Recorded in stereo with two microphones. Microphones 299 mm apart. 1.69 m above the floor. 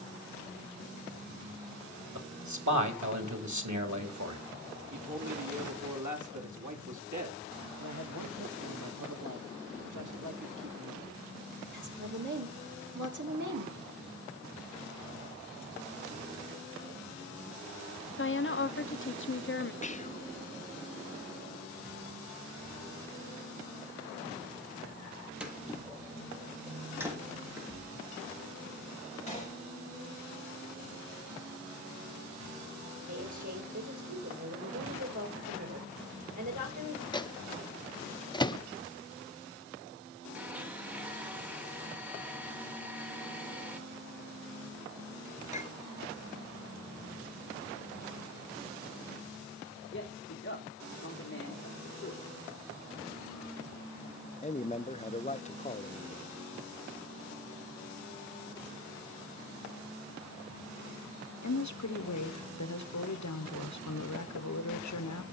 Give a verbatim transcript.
The spy fell into the snare laid for him. He told me the year before last that his wife was dead. I had one question in my cover letter, which I should like you to keep in mind. Yes, by the name. What's in the name? Diana offered to teach me German. Any member had a right to call him. In this pretty way that has floated down to us on the wreck of a literature map,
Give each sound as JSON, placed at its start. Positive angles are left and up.
{"t": 2.1, "sound": "a man speaking", "side_deg": -70, "distance_m": 3.0}
{"t": 4.9, "sound": "a man speaking", "side_deg": -80, "distance_m": 3.0}
{"t": 7.8, "sound": "a man speaking", "side_deg": -80, "distance_m": 1.2}
{"t": 11.7, "sound": "a woman speaking", "side_deg": -85, "distance_m": 2.5}
{"t": 18.2, "sound": "a woman speaking", "side_deg": 40, "distance_m": 0.6}
{"t": 19.8, "sound": "whispering", "side_deg": 25, "distance_m": 0.5}
{"t": 25.4, "sound": "footsteps", "side_deg": -5, "distance_m": 2.0}
{"t": 27.7, "sound": "a thud", "side_deg": 15, "distance_m": 1.2}
{"t": 29.3, "sound": "a gunshot", "side_deg": 25, "distance_m": 7.5}
{"t": 33.1, "sound": "a woman speaking", "side_deg": -80, "distance_m": 5.5}
{"t": 37.1, "sound": "a microwave", "side_deg": 15, "distance_m": 0.5}
{"t": 40.4, "sound": "a blender", "side_deg": -5, "distance_m": 1.2}
{"t": 45.5, "sound": "a clink", "side_deg": 25, "distance_m": 0.9}
{"t": 49.9, "sound": "a man speaking", "side_deg": 40, "distance_m": 1.6}
{"t": 54.4, "sound": "a man speaking", "side_deg": 25, "distance_m": 0.6}
{"t": 61.4, "sound": "a woman speaking", "side_deg": 65, "distance_m": 1.0}